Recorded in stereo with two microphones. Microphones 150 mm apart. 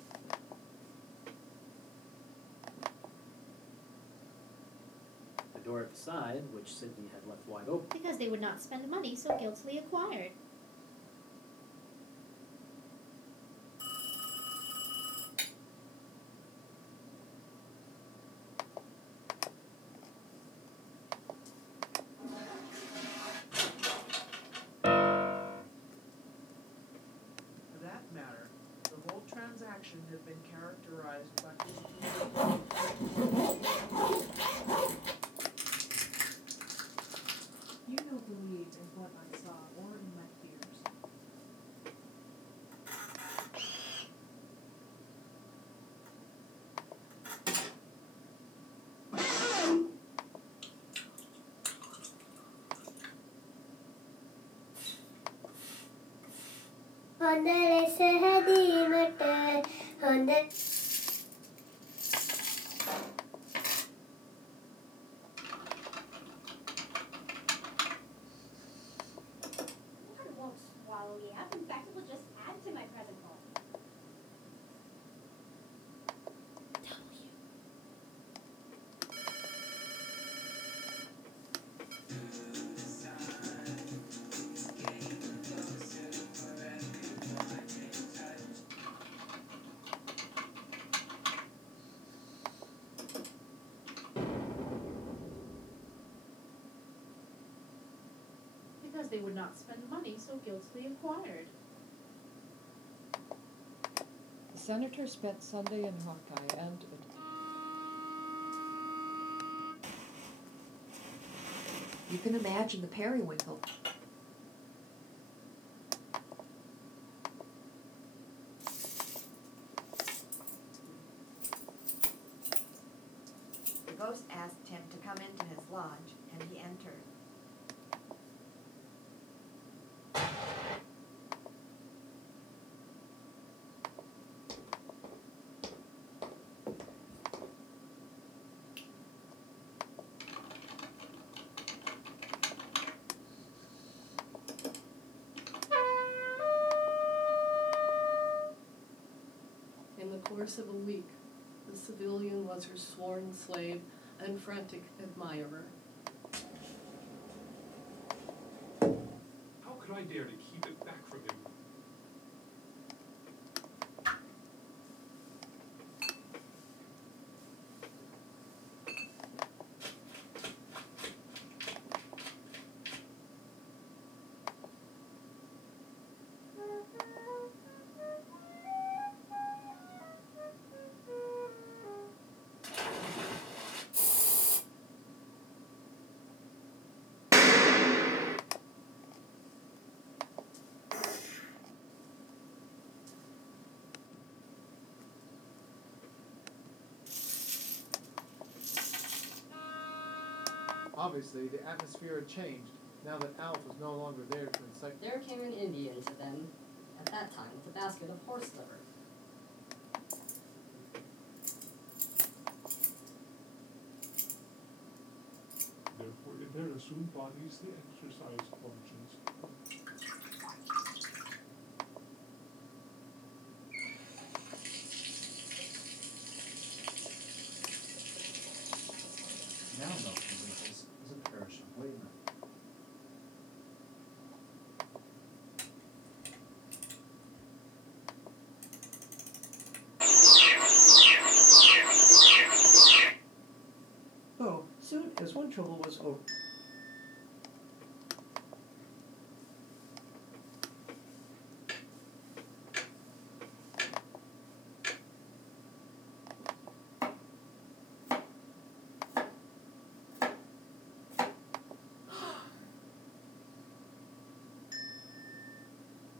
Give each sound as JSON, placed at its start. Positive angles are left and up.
{"t": 5.5, "sound": "a man speaking", "side_deg": 0, "distance_m": 1.4}
{"t": 7.9, "sound": "a woman speaking", "side_deg": -50, "distance_m": 0.7}
{"t": 9.3, "sound": "dishes clattering", "side_deg": 20, "distance_m": 0.9}
{"t": 13.8, "sound": "a phone ringing", "side_deg": -25, "distance_m": 2.0}
{"t": 15.4, "sound": "breaking glass", "side_deg": -15, "distance_m": 2.0}
{"t": 22.2, "sound": "a toilet flushing", "side_deg": -20, "distance_m": 1.2}
{"t": 23.5, "sound": "a rattle", "side_deg": 0, "distance_m": 2.5}
{"t": 24.8, "sound": "a piano", "side_deg": -40, "distance_m": 0.8}
{"t": 27.7, "sound": "a woman speaking", "side_deg": -5, "distance_m": 1.0}
{"t": 31.6, "sound": "a zipper", "side_deg": 40, "distance_m": 1.3}
{"t": 35.2, "sound": "crushing", "side_deg": -40, "distance_m": 0.9}
{"t": 37.9, "sound": "a woman speaking", "side_deg": 40, "distance_m": 1.2}
{"t": 42.7, "sound": "a camera shutter", "side_deg": -10, "distance_m": 1.3}
{"t": 47.5, "sound": "a gunshot", "side_deg": -30, "distance_m": 1.0}
{"t": 49.1, "sound": "a scream", "side_deg": -5, "distance_m": 1.7}
{"t": 50.6, "sound": "chewing", "side_deg": 0, "distance_m": 1.7}
{"t": 54.7, "sound": "a splash", "side_deg": -25, "distance_m": 1.6}
{"t": 57.2, "sound": "singing", "side_deg": 25, "distance_m": 1.2}
{"t": 60.5, "sound": "a dropped coin", "side_deg": 70, "distance_m": 0.7}
{"t": 62.8, "sound": "a pop", "side_deg": -10, "distance_m": 1.7}
{"t": 65.4, "sound": "typing on a keyboard", "side_deg": -25, "distance_m": 1.2}
{"t": 70.0, "sound": "a woman speaking", "side_deg": -40, "distance_m": 1.9}
{"t": 76.8, "sound": "whispering", "side_deg": 45, "distance_m": 0.7}
{"t": 79.1, "sound": "a ringtone", "side_deg": -65, "distance_m": 0.6}
{"t": 82.1, "sound": "a guitar", "side_deg": 0, "distance_m": 1.9}
{"t": 88.7, "sound": "typing on a keyboard", "side_deg": -35, "distance_m": 1.7}
{"t": 94.2, "sound": "an explosion", "side_deg": 35, "distance_m": 1.1}
{"t": 98.8, "sound": "a woman speaking", "side_deg": -15, "distance_m": 2.5}
{"t": 104.5, "sound": "a woman speaking", "side_deg": -45, "distance_m": 0.5}
{"t": 107.1, "sound": "a violin", "side_deg": -25, "distance_m": 0.9}
{"t": 109.8, "sound": "tearing paper", "side_deg": -50, "distance_m": 0.5}
{"t": 112.1, "sound": "a woman speaking", "side_deg": -20, "distance_m": 0.6}
{"t": 113.7, "sound": "a clink", "side_deg": 40, "distance_m": 1.3}
{"t": 118.6, "sound": "a dropped coin", "side_deg": 5, "distance_m": 1.1}
{"t": 120.3, "sound": "keys jangling", "side_deg": -5, "distance_m": 2.0}
{"t": 123.9, "sound": "a woman speaking", "side_deg": 10, "distance_m": 1.4}
{"t": 130.1, "sound": "an explosion", "side_deg": -30, "distance_m": 2.5}
{"t": 134.5, "sound": "footsteps", "side_deg": -35, "distance_m": 2.0}
{"t": 136.7, "sound": "a finger snap", "side_deg": -5, "distance_m": 0.8}
{"t": 140.2, "sound": "typing on a keyboard", "side_deg": 40, "distance_m": 0.8}
{"t": 145.7, "sound": "a trumpet", "side_deg": -35, "distance_m": 1.9}
{"t": 150.0, "sound": "a woman speaking", "side_deg": -10, "distance_m": 1.0}
{"t": 156.3, "sound": "tapping", "side_deg": -20, "distance_m": 0.8}
{"t": 159.6, "sound": "a man speaking", "side_deg": -10, "distance_m": 2.0}
{"t": 164.1, "sound": "a whoosh", "side_deg": -35, "distance_m": 1.0}
{"t": 166.0, "sound": "a clink", "side_deg": -10, "distance_m": 1.0}
{"t": 169.8, "sound": "crumpling", "side_deg": -25, "distance_m": 2.0}
{"t": 176.6, "sound": "a flute", "side_deg": -20, "distance_m": 2.0}
{"t": 182.6, "sound": "a splash", "side_deg": 0, "distance_m": 1.6}
{"t": 183.9, "sound": "a hiss", "side_deg": 40, "distance_m": 1.6}
{"t": 187.3, "sound": "an explosion", "side_deg": -20, "distance_m": 0.5}
{"t": 190.9, "sound": "a gunshot", "side_deg": 55, "distance_m": 0.7}
{"t": 197.1, "sound": "a dropped coin", "side_deg": -50, "distance_m": 0.7}
{"t": 199.5, "sound": "a violin", "side_deg": 20, "distance_m": 1.2}
{"t": 201.0, "sound": "a man speaking", "side_deg": -30, "distance_m": 0.6}
{"t": 205.0, "sound": "a man speaking", "side_deg": 35, "distance_m": 1.7}
{"t": 210.1, "sound": "keys jangling", "side_deg": -70, "distance_m": 0.6}
{"t": 215.9, "sound": "a man speaking", "side_deg": -40, "distance_m": 1.6}
{"t": 219.7, "sound": "dripping", "side_deg": -20, "distance_m": 2.5}
{"t": 223.7, "sound": "a running tap", "side_deg": -75, "distance_m": 0.5}
{"t": 229.7, "sound": "a man speaking", "side_deg": -10, "distance_m": 1.1}
{"t": 235.6, "sound": "a camera shutter", "side_deg": -20, "distance_m": 1.4}
{"t": 240.0, "sound": "an alarm", "side_deg": 5, "distance_m": 1.5}
{"t": 244.4, "sound": "a man speaking", "side_deg": -45, "distance_m": 0.7}
{"t": 246.3, "sound": "a bell", "side_deg": -70, "distance_m": 0.9}
{"t": 251.7, "sound": "ticking", "side_deg": 5, "distance_m": 0.9}
{"t": 257.0, "sound": "chopping", "side_deg": -20, "distance_m": 1.0}
{"t": 262.1, "sound": "a gasp", "side_deg": -30, "distance_m": 2.5}
{"t": 264.7, "sound": "a bell", "side_deg": -30, "distance_m": 1.0}